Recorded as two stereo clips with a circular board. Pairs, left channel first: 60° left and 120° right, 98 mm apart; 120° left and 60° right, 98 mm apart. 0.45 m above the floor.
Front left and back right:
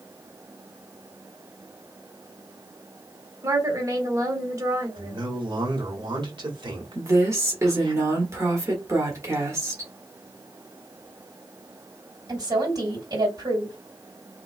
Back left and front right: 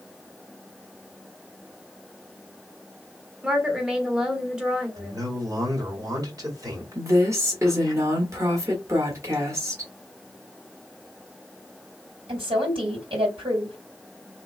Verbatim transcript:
Margaret remained alone in the drawing room. No longer wanted to think. This is a non-profit broadcast. And so indeed it had proved.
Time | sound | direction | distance
3.4 | a woman speaking | 135° right | 1.3 m
5.0 | a man speaking | 100° right | 2 m
7.0 | a woman speaking | 85° right | 1.5 m
12.3 | a woman speaking | 80° right | 3 m